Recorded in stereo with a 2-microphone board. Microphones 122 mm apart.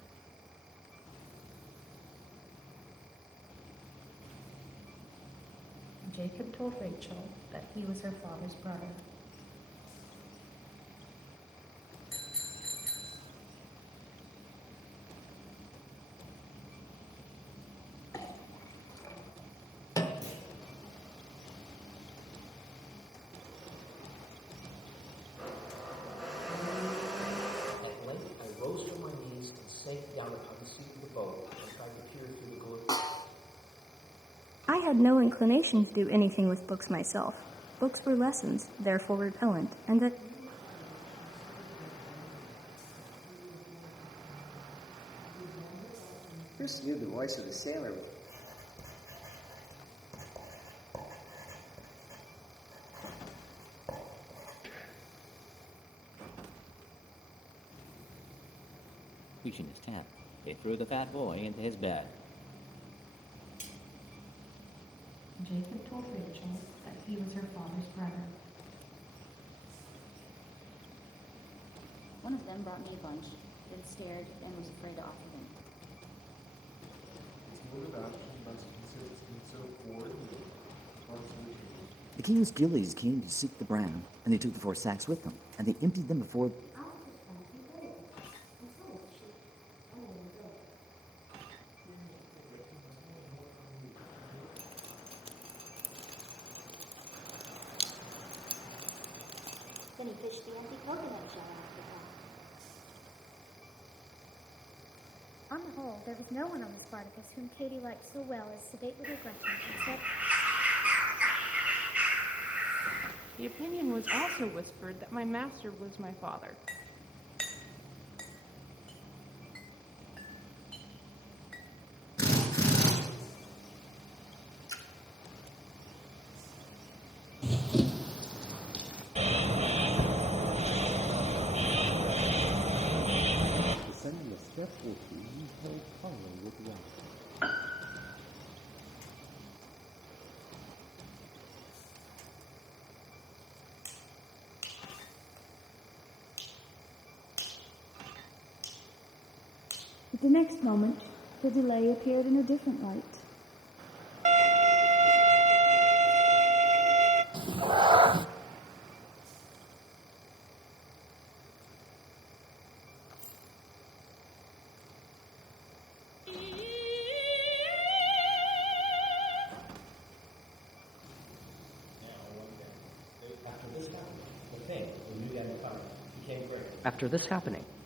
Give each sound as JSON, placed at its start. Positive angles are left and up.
{"t": 6.0, "sound": "a woman speaking", "side_deg": 20, "distance_m": 3.0}
{"t": 12.1, "sound": "a bicycle bell", "side_deg": 5, "distance_m": 4.5}
{"t": 18.1, "sound": "a clink", "side_deg": 30, "distance_m": 2.0}
{"t": 20.2, "sound": "a clunk", "side_deg": -30, "distance_m": 8.0}
{"t": 25.4, "sound": "a blender", "side_deg": -5, "distance_m": 8.5}
{"t": 27.8, "sound": "a man speaking", "side_deg": 45, "distance_m": 4.5}
{"t": 32.9, "sound": "a snare drum", "side_deg": 35, "distance_m": 1.4}
{"t": 34.7, "sound": "a woman speaking", "side_deg": -20, "distance_m": 0.7}
{"t": 40.2, "sound": "a woman speaking", "side_deg": -5, "distance_m": 7.0}
{"t": 46.6, "sound": "a man speaking", "side_deg": 30, "distance_m": 2.0}
{"t": 48.2, "sound": "writing", "side_deg": -25, "distance_m": 4.0}
{"t": 54.6, "sound": "whispering", "side_deg": 10, "distance_m": 0.9}
{"t": 59.4, "sound": "a man speaking", "side_deg": 60, "distance_m": 0.8}
{"t": 63.6, "sound": "cutlery clinking", "side_deg": 80, "distance_m": 1.2}
{"t": 65.3, "sound": "a woman speaking", "side_deg": 15, "distance_m": 5.5}
{"t": 72.2, "sound": "a woman speaking", "side_deg": 35, "distance_m": 1.9}
{"t": 77.5, "sound": "a man speaking", "side_deg": 25, "distance_m": 5.5}
{"t": 82.2, "sound": "a man speaking", "side_deg": -25, "distance_m": 0.6}
{"t": 86.6, "sound": "a woman speaking", "side_deg": -5, "distance_m": 9.0}
{"t": 91.8, "sound": "a man speaking", "side_deg": -35, "distance_m": 9.5}
{"t": 94.6, "sound": "dripping", "side_deg": -50, "distance_m": 1.2}
{"t": 100.0, "sound": "a woman speaking", "side_deg": -60, "distance_m": 2.5}
{"t": 105.5, "sound": "a woman speaking", "side_deg": 15, "distance_m": 1.4}
{"t": 109.0, "sound": "a bird", "side_deg": -10, "distance_m": 3.5}
{"t": 113.4, "sound": "a woman speaking", "side_deg": -10, "distance_m": 1.0}
{"t": 116.7, "sound": "a clink", "side_deg": 5, "distance_m": 3.5}
{"t": 122.2, "sound": "a drill", "side_deg": 25, "distance_m": 7.5}
{"t": 124.7, "sound": "a splash", "side_deg": 30, "distance_m": 2.0}
{"t": 127.4, "sound": "running footsteps", "side_deg": -5, "distance_m": 1.1}
{"t": 129.2, "sound": "a bird", "side_deg": -65, "distance_m": 1.8}
{"t": 133.9, "sound": "a man speaking", "side_deg": -65, "distance_m": 0.9}
{"t": 137.4, "sound": "a piano", "side_deg": -10, "distance_m": 1.7}
{"t": 143.8, "sound": "a finger snap", "side_deg": -25, "distance_m": 4.0}
{"t": 150.1, "sound": "a woman speaking", "side_deg": 60, "distance_m": 0.8}
{"t": 154.2, "sound": "a violin", "side_deg": -75, "distance_m": 0.7}
{"t": 157.3, "sound": "a cat meowing", "side_deg": -45, "distance_m": 0.5}
{"t": 163.2, "sound": "keys jangling", "side_deg": -65, "distance_m": 7.0}
{"t": 166.3, "sound": "singing", "side_deg": 65, "distance_m": 1.2}
{"t": 172.0, "sound": "a man speaking", "side_deg": -45, "distance_m": 4.5}
{"t": 173.4, "sound": "a man speaking", "side_deg": -70, "distance_m": 5.0}
{"t": 176.8, "sound": "a man speaking", "side_deg": 10, "distance_m": 0.7}